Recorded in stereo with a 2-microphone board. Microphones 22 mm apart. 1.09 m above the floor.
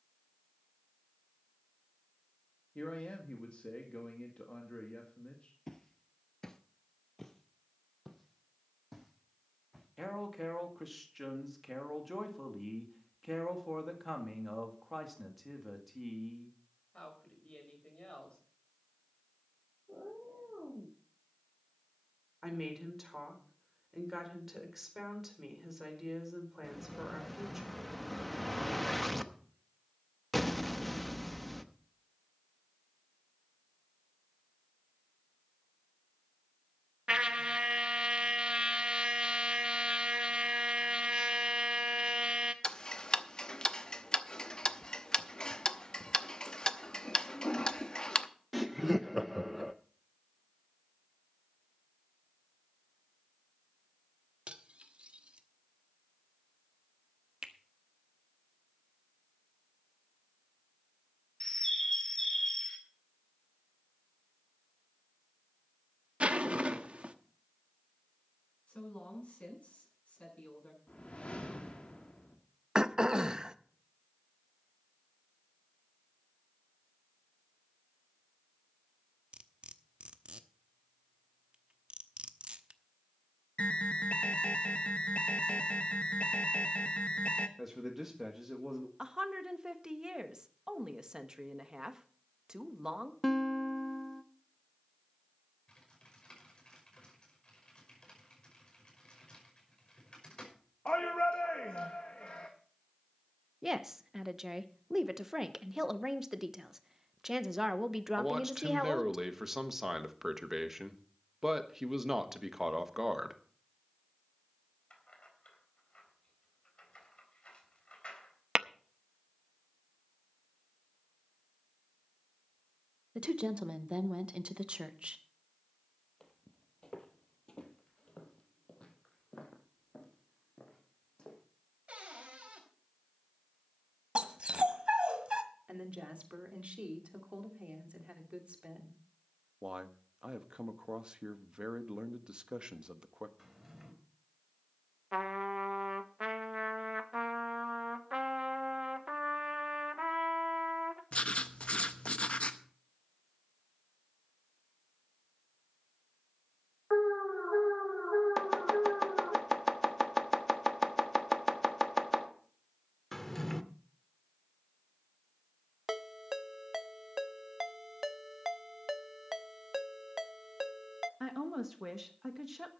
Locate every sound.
2.8 s a man speaking: 65° left (ahead or behind), 1.8 m
5.7 s footsteps: 25° left (ahead or behind), 1.5 m; by 9.9 s 5° left (ahead or behind), 5 m
10.0 s a man speaking: 5° right (ahead or behind), 2 m
16.9 s a woman speaking: 55° left (ahead or behind), 6.5 m
19.9 s a cat meowing: 35° right (ahead or behind), 4 m
22.4 s a woman speaking: 10° right (ahead or behind), 4.5 m
26.6 s an explosion: 5° left (ahead or behind), 0.8 m
37.1 s a trumpet: 45° right (ahead or behind), 0.9 m
42.6 s ticking: 40° left (ahead or behind), 0.7 m
48.5 s laughter: centre (ahead or behind), 0.5 m
54.5 s cutlery clinking: 65° right (ahead or behind), 1.2 m
57.4 s a finger snap: 40° right (ahead or behind), 1.3 m
61.4 s a bird: 25° left (ahead or behind), 2.5 m
66.2 s a zipper: 70° right (ahead or behind), 1.0 m
68.7 s a woman speaking: 85° left, 8.5 m
70.9 s a whoosh: 75° left (ahead or behind), 2.5 m
72.8 s throat clearing: 35° right (ahead or behind), 0.6 m
79.3 s cutlery clinking: 55° right (ahead or behind), 0.8 m
83.6 s an alarm: 65° left (ahead or behind), 1.0 m
87.6 s a man speaking: 10° right (ahead or behind), 1.7 m
89.0 s a woman speaking: 35° right (ahead or behind), 1.4 m
93.2 s a guitar: 10° left (ahead or behind), 0.9 m
95.7 s typing on a keyboard: 45° left (ahead or behind), 5.5 m
100.8 s a shout: 65° left (ahead or behind), 1.6 m
103.6 s a woman speaking: 20° right (ahead or behind), 1.0 m
108.2 s a man speaking: 15° right (ahead or behind), 1.3 m
114.9 s keys jangling: 65° left (ahead or behind), 4 m
118.5 s tapping: 40° right (ahead or behind), 0.5 m
123.2 s a woman speaking: 55° right (ahead or behind), 1.1 m
126.2 s footsteps: 30° left (ahead or behind), 1.7 m; by 131.4 s 50° left (ahead or behind), 3.5 m
131.9 s a cupboard door: 85° right, 4.5 m
134.2 s a dog barking: 55° right (ahead or behind), 1.6 m
135.7 s a woman speaking: 75° right (ahead or behind), 2.5 m
139.6 s a man speaking: 45° right (ahead or behind), 1.1 m
143.4 s a drawer: 15° right (ahead or behind), 3 m
145.1 s a trumpet: 35° right (ahead or behind), 1.2 m
151.1 s writing: 70° left (ahead or behind), 0.8 m
156.9 s an alarm: 15° left (ahead or behind), 0.8 m
158.4 s chopping: 10° left (ahead or behind), 1.4 m
163.1 s a drawer: 15° left (ahead or behind), 0.8 m
165.9 s a ringtone: 15° right (ahead or behind), 0.6 m
171.2 s a woman speaking: 15° right (ahead or behind), 1.2 m